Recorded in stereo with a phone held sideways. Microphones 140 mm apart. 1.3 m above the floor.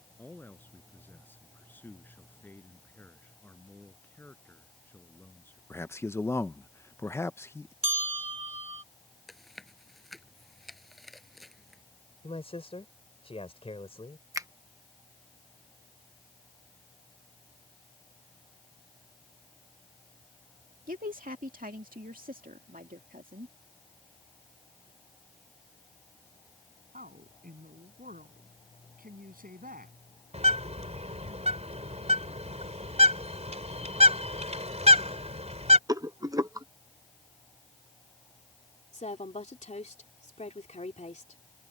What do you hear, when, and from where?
0.2 s a man speaking: 15° left (ahead or behind)
5.7 s a man speaking: 20° left (ahead or behind)
7.8 s a bell: 45° right (ahead or behind)
9.3 s chewing: centre (ahead or behind)
12.2 s a man speaking: 45° left (ahead or behind)
14.3 s a finger snap: 25° right (ahead or behind)
20.9 s a woman speaking: 85° right
26.9 s a man speaking: 90° right
30.3 s a bird: 50° right (ahead or behind)
35.9 s a rattle: 25° right (ahead or behind)
38.9 s a woman speaking: 55° left (ahead or behind)